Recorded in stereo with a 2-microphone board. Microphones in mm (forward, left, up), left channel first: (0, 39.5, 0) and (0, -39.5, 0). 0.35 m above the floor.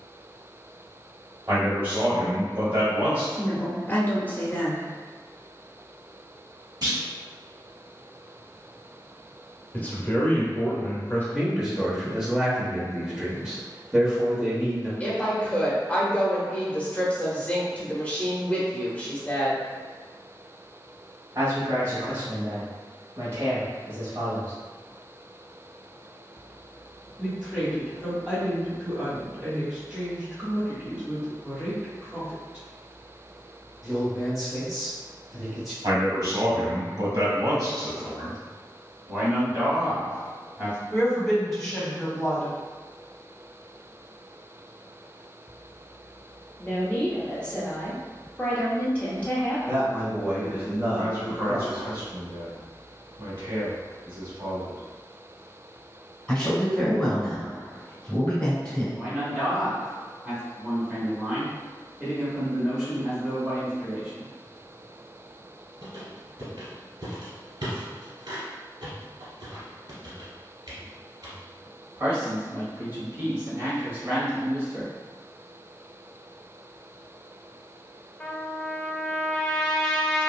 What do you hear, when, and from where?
1.5 s a man speaking: 30° right (ahead or behind), 1.1 m
3.4 s a woman speaking: 25° left (ahead or behind), 0.8 m
6.8 s a clunk: 50° right (ahead or behind), 0.7 m
9.7 s a man speaking: 25° left (ahead or behind), 0.9 m
11.3 s a man speaking: 10° right (ahead or behind), 0.9 m
15.0 s a woman speaking: 20° left (ahead or behind), 0.8 m
21.4 s a man speaking: 50° right (ahead or behind), 1.4 m
27.2 s a woman speaking: 10° right (ahead or behind), 1.5 m
33.8 s a man speaking: centre (ahead or behind), 0.9 m
35.8 s a man speaking: 60° right (ahead or behind), 1.9 m
39.1 s a man speaking: 20° right (ahead or behind), 1.5 m
40.9 s a woman speaking: centre (ahead or behind), 2.0 m
46.6 s a woman speaking: 15° left (ahead or behind), 0.8 m
49.7 s a man speaking: 25° right (ahead or behind), 1.4 m
51.0 s a man speaking: 50° right (ahead or behind), 1.6 m
56.3 s a man speaking: 15° left (ahead or behind), 1.2 m
59.0 s a man speaking: 10° right (ahead or behind), 1.2 m
65.8 s a squeak: 65° right (ahead or behind), 1.6 m
72.0 s a man speaking: 35° right (ahead or behind), 1.2 m
78.2 s a trumpet: 15° left (ahead or behind), 0.6 m